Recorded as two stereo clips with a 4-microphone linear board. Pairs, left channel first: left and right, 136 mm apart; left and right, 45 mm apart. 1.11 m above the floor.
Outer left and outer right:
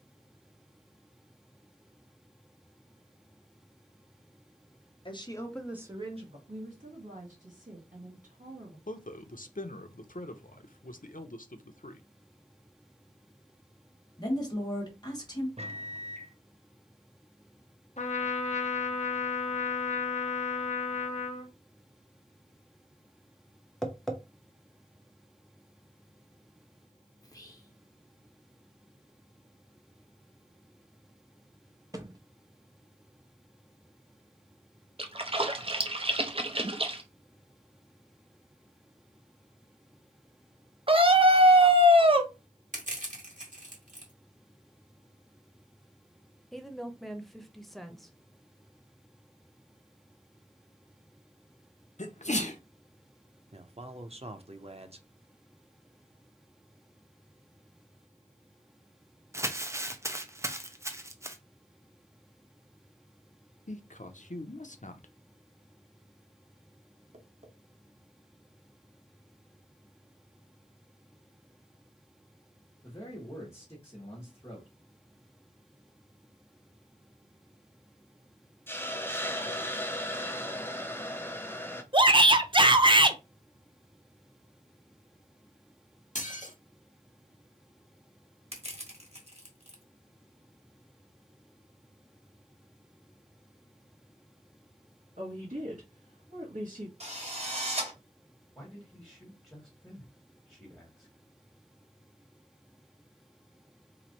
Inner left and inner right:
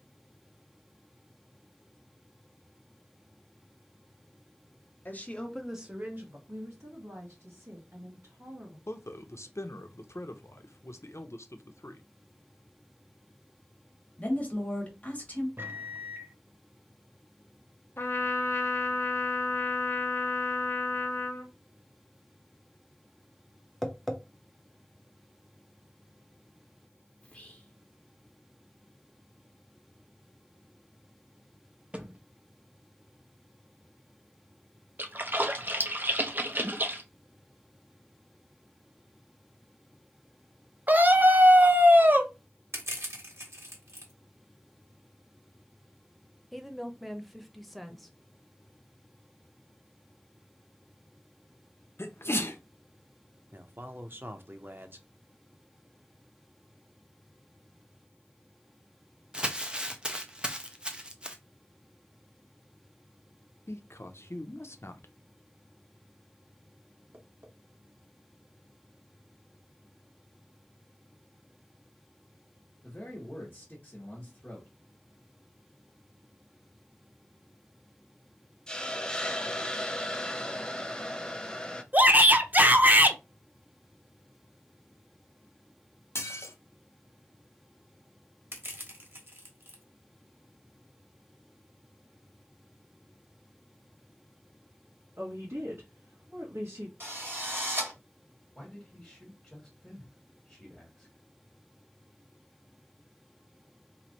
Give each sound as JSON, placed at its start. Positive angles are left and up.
{"t": 5.0, "sound": "a woman speaking", "side_deg": 35, "distance_m": 1.0}
{"t": 6.5, "sound": "a woman speaking", "side_deg": -65, "distance_m": 2.0}
{"t": 8.9, "sound": "a man speaking", "side_deg": 70, "distance_m": 0.6}
{"t": 14.2, "sound": "a woman speaking", "side_deg": 30, "distance_m": 1.5}
{"t": 15.6, "sound": "a microwave", "side_deg": -50, "distance_m": 0.5}
{"t": 18.0, "sound": "a trumpet", "side_deg": 55, "distance_m": 0.8}
{"t": 23.8, "sound": "tapping", "side_deg": 5, "distance_m": 0.7}
{"t": 27.2, "sound": "whispering", "side_deg": 25, "distance_m": 0.5}
{"t": 31.9, "sound": "a thud", "side_deg": -25, "distance_m": 0.6}
{"t": 35.0, "sound": "a splash", "side_deg": -40, "distance_m": 0.5}
{"t": 40.9, "sound": "a scream", "side_deg": -40, "distance_m": 0.7}
{"t": 42.7, "sound": "crushing", "side_deg": -60, "distance_m": 1.4}
{"t": 46.5, "sound": "a woman speaking", "side_deg": 0, "distance_m": 0.5}
{"t": 52.0, "sound": "a sneeze", "side_deg": 55, "distance_m": 0.7}
{"t": 53.5, "sound": "a man speaking", "side_deg": -45, "distance_m": 0.6}
{"t": 59.3, "sound": "crumpling", "side_deg": -20, "distance_m": 0.5}
{"t": 63.7, "sound": "a man speaking", "side_deg": 60, "distance_m": 0.5}
{"t": 67.1, "sound": "tapping", "side_deg": -55, "distance_m": 0.8}
{"t": 72.8, "sound": "a man speaking", "side_deg": 20, "distance_m": 1.3}
{"t": 78.7, "sound": "a hiss", "side_deg": 15, "distance_m": 0.5}
{"t": 81.9, "sound": "a shout", "side_deg": -35, "distance_m": 0.6}
{"t": 86.2, "sound": "dishes clattering", "side_deg": 60, "distance_m": 0.9}
{"t": 88.5, "sound": "crushing", "side_deg": -50, "distance_m": 1.2}
{"t": 95.2, "sound": "a woman speaking", "side_deg": -60, "distance_m": 1.2}
{"t": 97.0, "sound": "a drill", "side_deg": -50, "distance_m": 1.7}
{"t": 98.5, "sound": "a man speaking", "side_deg": 10, "distance_m": 1.6}